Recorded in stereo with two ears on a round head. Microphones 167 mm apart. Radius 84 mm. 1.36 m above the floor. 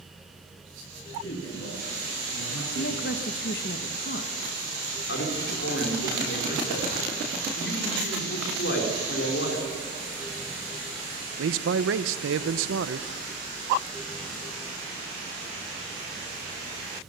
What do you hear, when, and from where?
1.1 s a man speaking: 85° left, 9 m; by 2.6 s 90° left, 8.5 m
2.7 s a woman speaking: 55° left (ahead or behind), 1.2 m
5.1 s a man speaking: 65° left (ahead or behind), 4.5 m
11.4 s a man speaking: 75° right (ahead or behind), 0.8 m